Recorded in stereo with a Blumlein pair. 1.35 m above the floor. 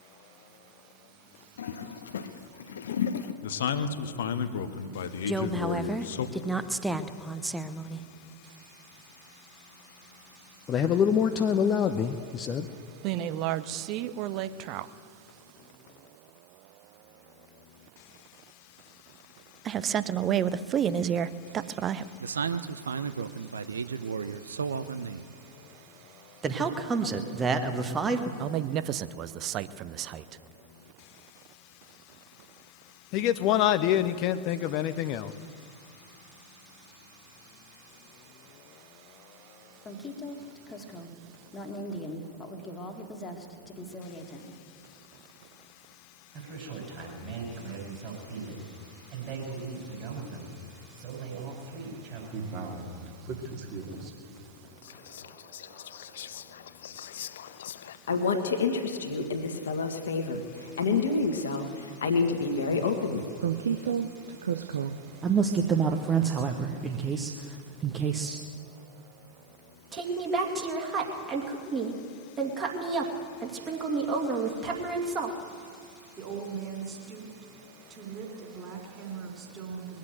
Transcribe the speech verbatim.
The silence was finally broken by the Job, however, so did not stand upon ceremony. Well, they have a little more time allowed me, he said. Clean a large sea or lake trout. I have sent him away with a flea in his ear. That's what I have. The silence was finally broken by the aged warrior, so often named. Then how comes it that of the five, how magnificent was the sight from this height? He gets one idea and he can't think of anything else. From Quito to Cusco, not an Indian, but would give all he possessed to conciliate him. After a short time, the man declared himself defeated and begged to be done with them. So they all three traveled. He bowed, clicked his heels. I want to interest you in this fellow's favor, and in doing so, I need to be very open. From Quito to Cusco. I must get them out of France, however, in case, in case... Take me back to your hut and cook me, then cut me up and sprinkle me over with pepper and salt. The old man stooped to lift a black hammer of stone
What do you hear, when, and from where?
1.6 s a toilet flushing: 60° left, 0.8 m
3.4 s a man speaking: 60° left, 1.0 m
5.3 s a woman speaking: 5° right, 0.9 m
10.7 s a man speaking: 25° left, 0.6 m
13.0 s a woman speaking: 40° right, 0.6 m
19.6 s a woman speaking: 30° right, 0.6 m
22.2 s a man speaking: 70° right, 0.5 m
26.4 s a man speaking: 20° right, 1.3 m
28.4 s a man speaking: 35° right, 0.6 m
33.1 s a man speaking: 40° left, 0.6 m
39.9 s a woman speaking: 15° left, 1.9 m
46.3 s a man speaking: 40° right, 5.5 m
52.3 s a man speaking: 40° right, 2.5 m
54.8 s whispering: 60° left, 0.6 m
58.1 s a woman speaking: 65° left, 1.7 m
63.4 s a woman speaking: 65° right, 0.6 m
65.2 s a woman speaking: 25° right, 0.9 m
69.9 s a woman speaking: 30° right, 2.5 m
76.2 s a woman speaking: 25° right, 4 m